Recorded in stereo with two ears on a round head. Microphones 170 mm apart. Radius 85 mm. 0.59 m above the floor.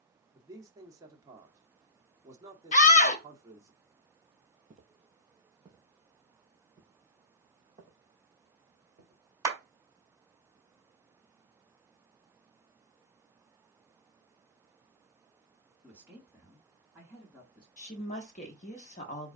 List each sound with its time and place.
0.3 s a man speaking: 20° right (ahead or behind), 1.1 m
2.7 s a scream: 40° left (ahead or behind), 0.8 m
4.7 s footsteps: 35° right (ahead or behind), 0.8 m; by 9.2 s 30° right (ahead or behind), 3 m
9.4 s a clap: 15° right (ahead or behind), 3 m
15.8 s a man speaking: 10° right (ahead or behind), 3 m
17.8 s a woman speaking: 40° left (ahead or behind), 1.0 m